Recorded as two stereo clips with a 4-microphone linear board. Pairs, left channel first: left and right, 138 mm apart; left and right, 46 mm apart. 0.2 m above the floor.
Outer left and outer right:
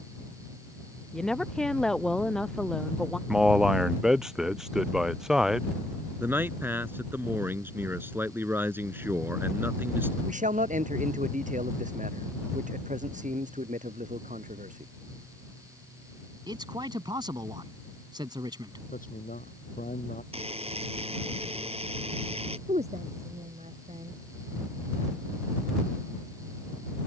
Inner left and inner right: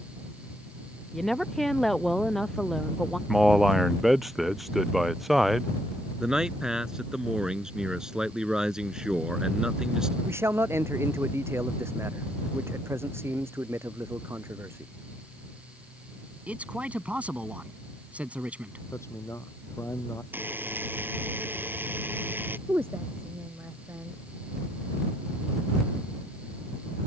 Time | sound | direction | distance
1.1 | a woman speaking | 5° left (ahead or behind) | ?
3.3 | a man speaking | 5° right (ahead or behind) | ?
6.2 | a man speaking | 15° right (ahead or behind) | ?
10.2 | a man speaking | 65° right (ahead or behind) | ?
16.5 | a man speaking | 30° right (ahead or behind) | ?
18.9 | a man speaking | 80° left | ?
20.3 | a buzzer | 50° right (ahead or behind) | ?
22.7 | a woman speaking | 50° right (ahead or behind) | ?